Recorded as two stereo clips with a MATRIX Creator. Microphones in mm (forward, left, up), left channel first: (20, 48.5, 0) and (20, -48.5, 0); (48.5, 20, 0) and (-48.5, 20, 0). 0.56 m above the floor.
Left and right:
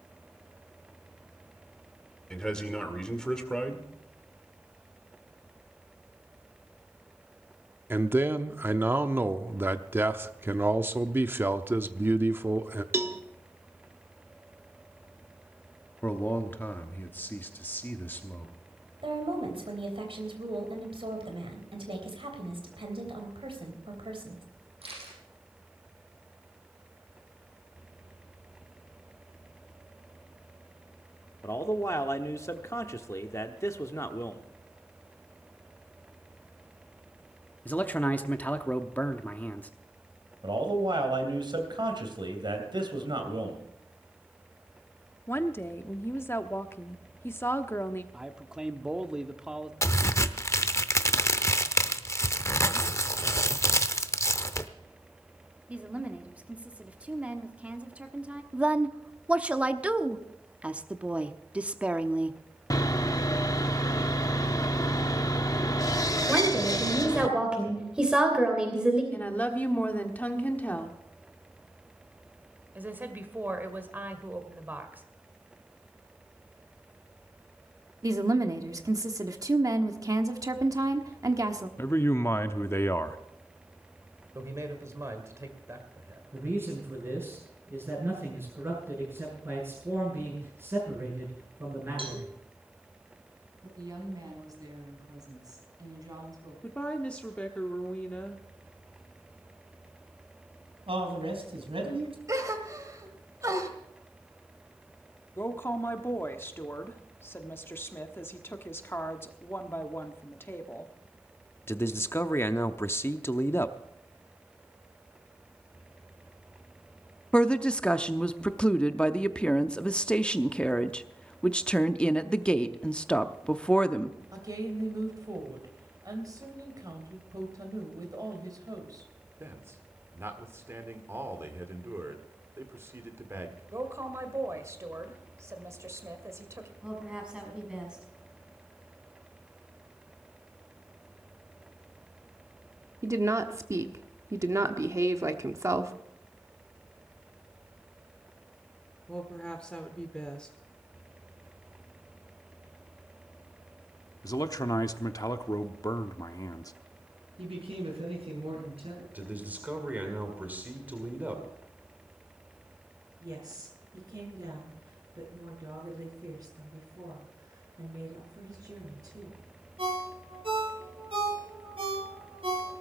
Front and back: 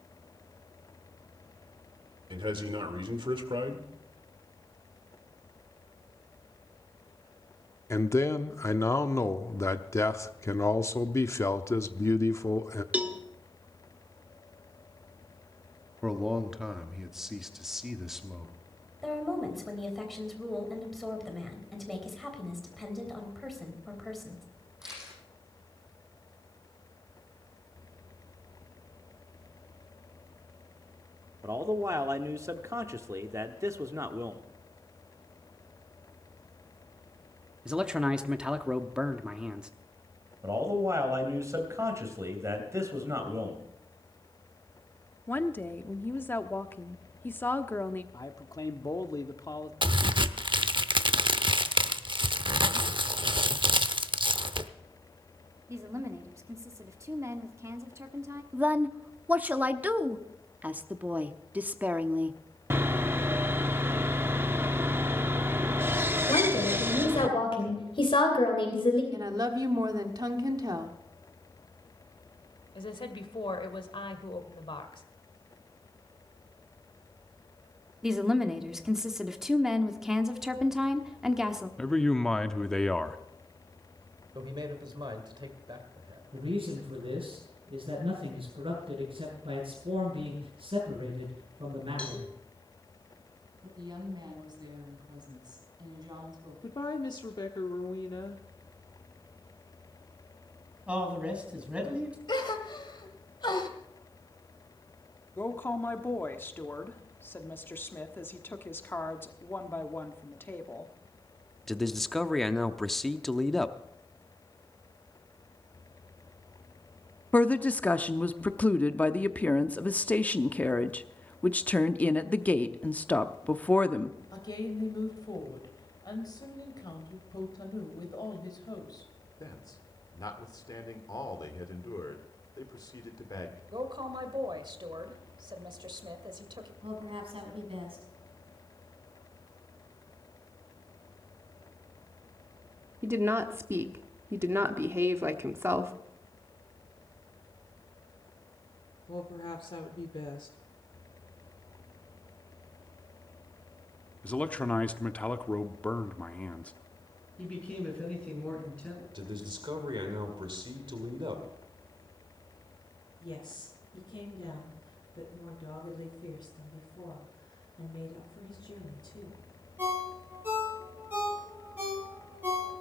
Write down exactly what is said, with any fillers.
And has he not reason for his pride? And then I now know that death can also be felt as beautiful. And for a long time, he had ceased to see the smoke. There are moments when the affections rule and absorb the man, and make his happiness dependent on a person or persons. But all the while I knew subconsciously that this was not Wilm. His electronized metallic robe burned my hands. But all the while I knew subconsciously that this was not Wilm. One day, when he was out walking, he saw a girl named... I proclaimed boldly the policy... These eliminators consisted of two men with cans of turpentine. Then, what shall I do? Asked the boy, despairingly. One day, when he was out walking, he saw a girl named Zali. And I love you more than tongue can tell. As I said before, it was I who opened the box. These eliminators consisted of two men with cans of turpentine and gasoline. Never you mind who they are. Though he made up his mind to take back the hat. The reason for this is that nothing is corrupted except by its form being separated from the matter. But the young man was there in presence, and in John's book. Goodbye, Miss Rebecca Rowena. All the rest is redolent. Go call my boy, steward, said Mister Smith as he took his cards one by one from the table. To this discovery I now proceed to lead up. Further discussion was precluded by the appearance of a station carriage, which turned in at the gate and stopped before them. Again they moved forward, and soon encountered Potanu with all his host. Thence, notwithstanding all they had endured, they proceeded to beg. Go call my boy, steward, said Mister Smith as he took it. Well, perhaps that would be best. He did not speak. He did not behave like himself. Well, perhaps that would be best. His electronized metallic robe burned my hands. He became, if anything, more content. To this discovery I now proceed to lead up. Yes, he came down, but more doggedly fierce than before, and made up for his journey, too.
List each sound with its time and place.
2.3 s a man speaking: 170° left, 1.9 m
7.9 s a man speaking: 40° right, 0.7 m
12.9 s a cowbell: 120° right, 0.9 m
16.0 s a man speaking: 105° left, 1.2 m
19.0 s a woman speaking: 90° right, 3.5 m
24.8 s a camera shutter: 95° right, 7 m
31.4 s a man speaking: 135° left, 1.1 m
37.6 s a man speaking: 120° left, 0.7 m
40.4 s a man speaking: 125° right, 3 m
45.3 s a woman speaking: 50° left, 0.8 m
48.1 s a man speaking: 15° right, 0.8 m
49.8 s a crack: 150° left, 0.6 m
55.7 s a woman speaking: 155° right, 1.3 m
58.5 s a woman speaking: 140° right, 0.7 m
62.7 s sawing: 125° left, 0.7 m
66.3 s a woman speaking: 10° right, 3 m
69.1 s a woman speaking: 155° left, 1.6 m
72.8 s a woman speaking: 20° right, 1.8 m
78.0 s a woman speaking: 100° right, 1.2 m
81.8 s a man speaking: 80° left, 0.7 m
84.3 s a man speaking: 145° right, 1.7 m
86.3 s a man speaking: 155° right, 7 m
92.0 s a cowbell: 75° right, 4 m
93.6 s a woman speaking: 140° right, 5 m
96.6 s a woman speaking: 20° left, 0.9 m
100.9 s a man speaking: 100° right, 3.5 m
102.3 s a gasp: 35° right, 1.6 m
105.4 s a woman speaking: 45° left, 1.2 m
111.7 s a man speaking: 85° left, 0.6 m
117.3 s a woman speaking: 35° left, 0.6 m
124.3 s a woman speaking: 40° right, 3 m
129.4 s a man speaking: 35° right, 1.8 m
133.7 s a woman speaking: 150° right, 1.9 m
136.8 s a woman speaking: 170° right, 5 m
143.0 s a woman speaking: 130° right, 1.0 m
149.1 s a woman speaking: 10° left, 1.3 m
154.2 s a man speaking: 70° left, 0.8 m
157.4 s a man speaking: 80° right, 6.5 m
159.1 s a man speaking: 160° right, 2 m
163.2 s a woman speaking: 40° right, 6.5 m
169.8 s a ringtone: 110° right, 9.5 m